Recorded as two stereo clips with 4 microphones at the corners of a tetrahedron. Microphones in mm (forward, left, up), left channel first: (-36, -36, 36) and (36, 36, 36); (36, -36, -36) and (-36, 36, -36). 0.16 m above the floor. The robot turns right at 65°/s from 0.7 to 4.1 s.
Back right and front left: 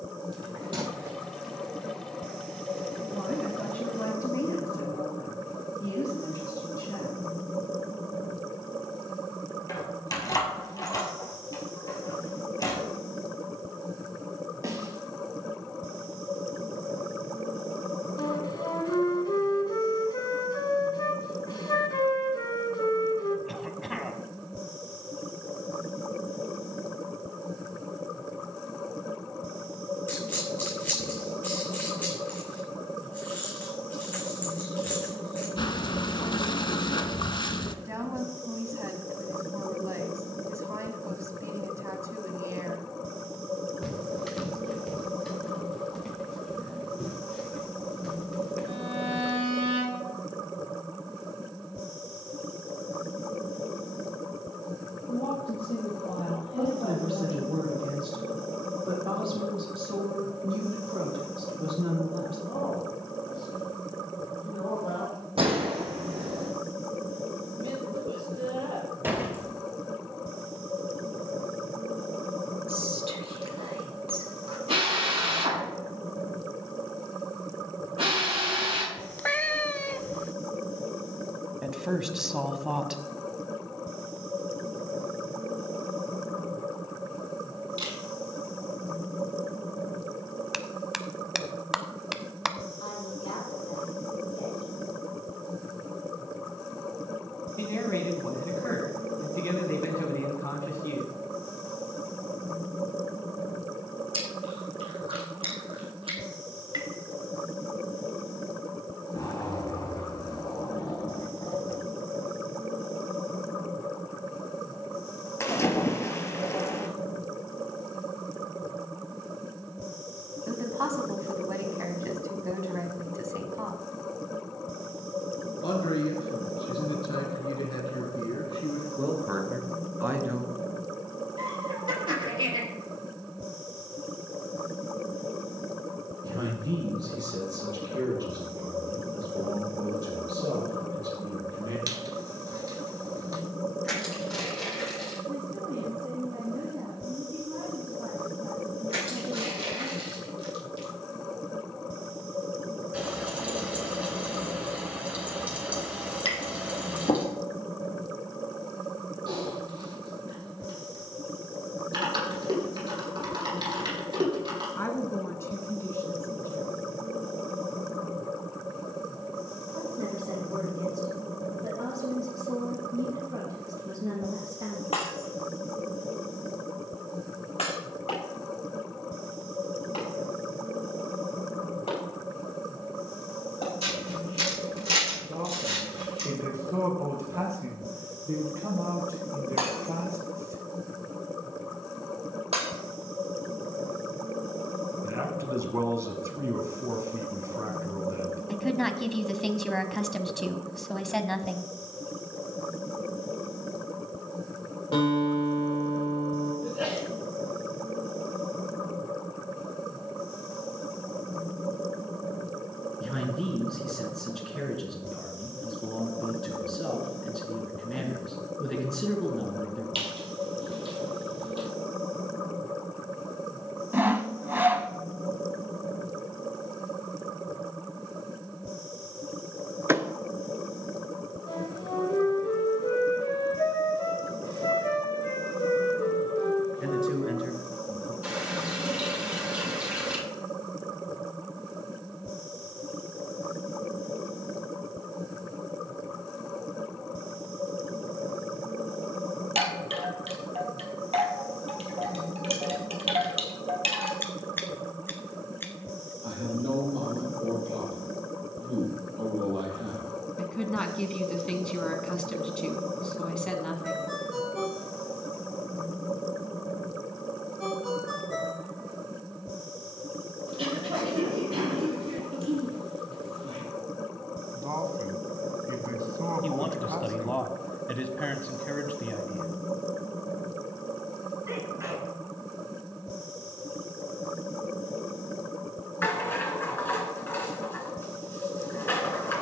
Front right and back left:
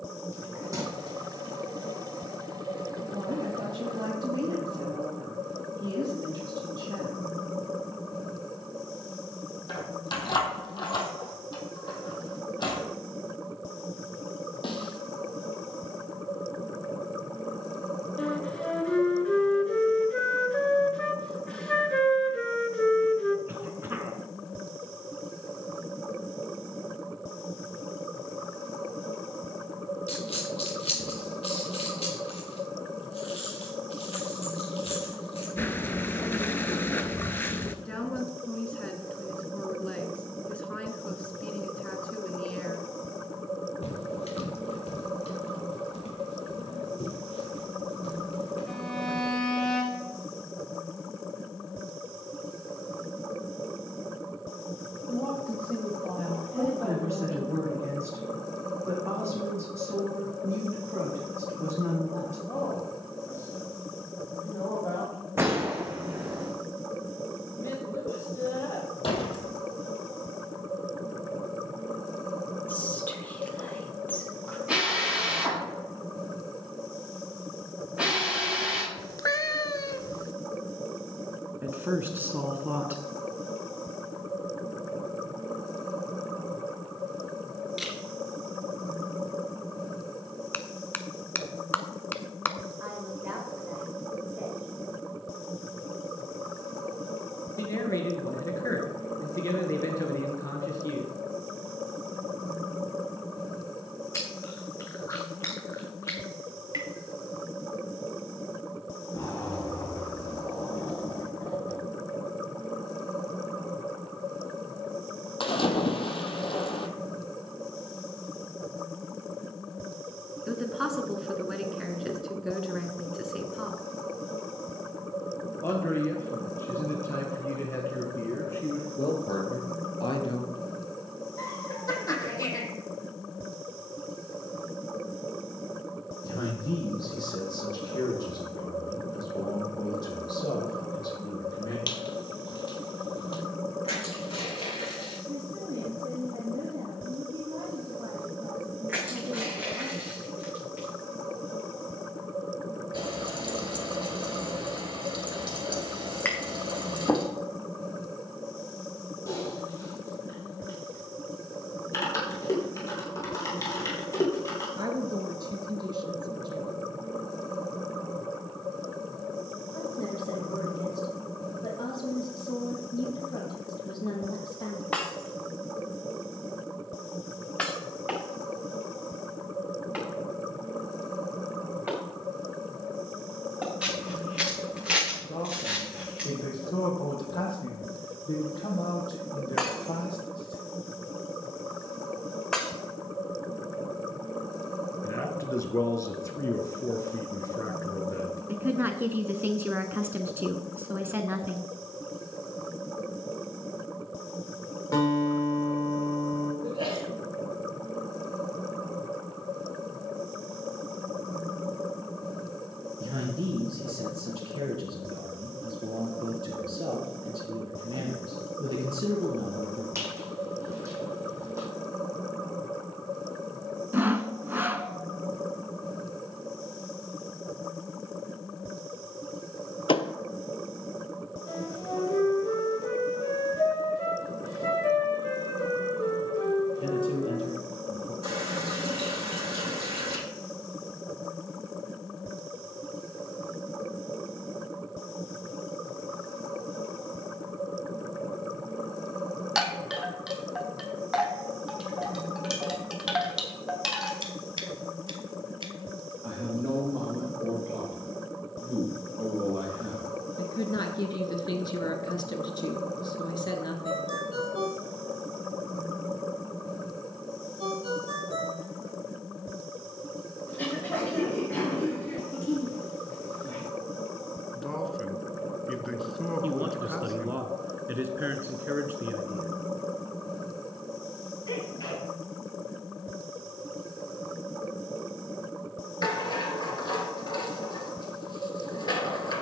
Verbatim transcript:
Said a word against him, but Osmond's sore, mute protest was nonetheless. Oh, you know about. Miss Lewis stood up. Street lights. At first, Saul thought. He narrated what had occurred, and together they bent over the unconscious youth. It was impossible for the wedding carriages to go directly to Saint Paul. Andre Yefimовich, isn't it time for you to have your beer? She would... Well, partner, I don't... Behind these, he said, such carriages of Parliament as belonged both to himself and to the Lord Commander. I will go on two conditions, Jim. Clark never said a word against him, but Osmond's sore, mute protest was nonetheless founded. Often, if they saw a boat passing, they would come out in their fastest. It acted as well as a three or four feet refractor overhead. I could not give you the things you are accustomed to, so I said nothing. Behind these, he set such carriages of the army as belonged both to himself and to the other commanders, with a considerable number of their and the two entered the coach. I have no mamma or papa. You are all I have. I could not give you the things you are accustomed to, so I said nothing. Dolphin, if they saw a he wanted to study law, and his parents encouraged the idea.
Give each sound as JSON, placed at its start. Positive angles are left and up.
{"t": 0.3, "sound": "a bell", "azimuth_deg": 75, "distance_m": 5.5}
{"t": 3.1, "sound": "a woman speaking", "azimuth_deg": 110, "distance_m": 4.0}
{"t": 9.7, "sound": "keys jangling", "azimuth_deg": -85, "distance_m": 3.0}
{"t": 14.6, "sound": "a snare drum", "azimuth_deg": -15, "distance_m": 1.8}
{"t": 18.2, "sound": "a flute", "azimuth_deg": -120, "distance_m": 1.3}
{"t": 23.5, "sound": "a cough", "azimuth_deg": 135, "distance_m": 1.3}
{"t": 30.1, "sound": "a dropped coin", "azimuth_deg": -65, "distance_m": 3.0}
{"t": 35.6, "sound": "breathing", "azimuth_deg": -110, "distance_m": 0.7}
{"t": 37.9, "sound": "a woman speaking", "azimuth_deg": 20, "distance_m": 1.6}
{"t": 43.8, "sound": "footsteps", "azimuth_deg": -50, "distance_m": 2.5}
{"t": 48.7, "sound": "a violin", "azimuth_deg": 40, "distance_m": 2.5}
{"t": 55.1, "sound": "a woman speaking", "azimuth_deg": -120, "distance_m": 6.0}
{"t": 56.5, "sound": "a woman speaking", "azimuth_deg": 75, "distance_m": 7.0}
{"t": 62.5, "sound": "a man speaking", "azimuth_deg": -105, "distance_m": 5.0}
{"t": 65.4, "sound": "a gunshot", "azimuth_deg": 70, "distance_m": 2.0}
{"t": 67.6, "sound": "a woman speaking", "azimuth_deg": 15, "distance_m": 4.5}
{"t": 69.0, "sound": "a door slam", "azimuth_deg": -25, "distance_m": 3.0}
{"t": 72.7, "sound": "whispering", "azimuth_deg": 25, "distance_m": 3.0}
{"t": 74.7, "sound": "a drill", "azimuth_deg": 55, "distance_m": 7.5}
{"t": 78.9, "sound": "a cat meowing", "azimuth_deg": -70, "distance_m": 0.5}
{"t": 81.6, "sound": "a woman speaking", "azimuth_deg": 120, "distance_m": 1.3}
{"t": 87.8, "sound": "a camera shutter", "azimuth_deg": 50, "distance_m": 2.5}
{"t": 90.5, "sound": "a clap", "azimuth_deg": -35, "distance_m": 0.8}
{"t": 92.8, "sound": "a woman speaking", "azimuth_deg": -155, "distance_m": 5.5}
{"t": 97.6, "sound": "a man speaking", "azimuth_deg": -85, "distance_m": 2.5}
{"t": 104.1, "sound": "chewing", "azimuth_deg": 15, "distance_m": 2.0}
{"t": 106.7, "sound": "tapping", "azimuth_deg": 85, "distance_m": 1.3}
{"t": 109.1, "sound": "a zipper", "azimuth_deg": -95, "distance_m": 6.5}
{"t": 115.4, "sound": "a splash", "azimuth_deg": -75, "distance_m": 1.3}
{"t": 120.5, "sound": "a woman speaking", "azimuth_deg": 55, "distance_m": 1.7}
{"t": 125.6, "sound": "a man speaking", "azimuth_deg": -105, "distance_m": 3.5}
{"t": 129.0, "sound": "a woman speaking", "azimuth_deg": -20, "distance_m": 2.0}
{"t": 131.4, "sound": "laughter", "azimuth_deg": 10, "distance_m": 4.0}
{"t": 136.2, "sound": "a man speaking", "azimuth_deg": -5, "distance_m": 4.5}
{"t": 141.9, "sound": "a squeak", "azimuth_deg": -5, "distance_m": 1.1}
{"t": 143.8, "sound": "crushing", "azimuth_deg": -50, "distance_m": 5.5}
{"t": 145.3, "sound": "a woman speaking", "azimuth_deg": 100, "distance_m": 5.5}
{"t": 148.9, "sound": "crushing", "azimuth_deg": 65, "distance_m": 5.5}
{"t": 152.9, "sound": "frying", "azimuth_deg": 115, "distance_m": 2.5}
{"t": 156.2, "sound": "tapping", "azimuth_deg": -115, "distance_m": 2.5}
{"t": 159.3, "sound": "typing on a keyboard", "azimuth_deg": 10, "distance_m": 4.0}
{"t": 164.8, "sound": "a woman speaking", "azimuth_deg": 165, "distance_m": 1.8}
{"t": 169.7, "sound": "a woman speaking", "azimuth_deg": -5, "distance_m": 5.0}
{"t": 174.9, "sound": "breaking glass", "azimuth_deg": -120, "distance_m": 2.5}
{"t": 178.1, "sound": "chopping", "azimuth_deg": -150, "distance_m": 6.5}
{"t": 183.8, "sound": "a camera shutter", "azimuth_deg": 60, "distance_m": 6.0}
{"t": 185.2, "sound": "a man speaking", "azimuth_deg": -15, "distance_m": 4.0}
{"t": 189.6, "sound": "breaking glass", "azimuth_deg": 40, "distance_m": 2.5}
{"t": 195.0, "sound": "a man speaking", "azimuth_deg": -5, "distance_m": 1.7}
{"t": 198.5, "sound": "a woman speaking", "azimuth_deg": 140, "distance_m": 1.1}
{"t": 204.9, "sound": "a guitar", "azimuth_deg": -100, "distance_m": 5.5}
{"t": 206.6, "sound": "a sneeze", "azimuth_deg": 120, "distance_m": 1.9}
{"t": 213.0, "sound": "a man speaking", "azimuth_deg": 140, "distance_m": 3.0}
{"t": 219.9, "sound": "a squeak", "azimuth_deg": 75, "distance_m": 2.5}
{"t": 223.9, "sound": "sawing", "azimuth_deg": 90, "distance_m": 0.8}
{"t": 229.9, "sound": "a thud", "azimuth_deg": -20, "distance_m": 0.7}
{"t": 231.5, "sound": "a flute", "azimuth_deg": -90, "distance_m": 7.0}
{"t": 236.8, "sound": "a man speaking", "azimuth_deg": -35, "distance_m": 2.0}
{"t": 238.2, "sound": "a running tap", "azimuth_deg": 120, "distance_m": 4.5}
{"t": 249.6, "sound": "a chime", "azimuth_deg": 50, "distance_m": 2.0}
{"t": 254.2, "sound": "scissors", "azimuth_deg": 155, "distance_m": 1.4}
{"t": 256.2, "sound": "a man speaking", "azimuth_deg": 75, "distance_m": 6.0}
{"t": 260.4, "sound": "a woman speaking", "azimuth_deg": -55, "distance_m": 1.6}
{"t": 263.8, "sound": "a ringtone", "azimuth_deg": 130, "distance_m": 3.0}
{"t": 270.5, "sound": "throat clearing", "azimuth_deg": 25, "distance_m": 6.0}
{"t": 274.6, "sound": "a man speaking", "azimuth_deg": 40, "distance_m": 1.1}
{"t": 276.4, "sound": "a man speaking", "azimuth_deg": 170, "distance_m": 1.1}
{"t": 281.5, "sound": "a sneeze", "azimuth_deg": -10, "distance_m": 2.5}
{"t": 286.0, "sound": "a rattle", "azimuth_deg": -70, "distance_m": 2.5}